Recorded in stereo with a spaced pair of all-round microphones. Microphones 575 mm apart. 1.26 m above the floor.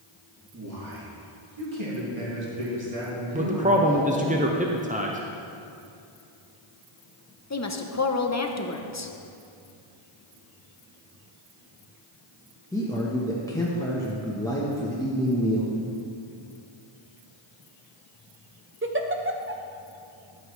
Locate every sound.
0.5 s a man speaking: 30° right (ahead or behind), 2.5 m; by 4.3 s 70° right (ahead or behind), 2.5 m
3.3 s a man speaking: 15° right (ahead or behind), 0.5 m
7.5 s a woman speaking: 30° left (ahead or behind), 0.7 m
12.7 s a man speaking: 5° left (ahead or behind), 1.0 m
18.8 s a giggle: 25° right (ahead or behind), 0.5 m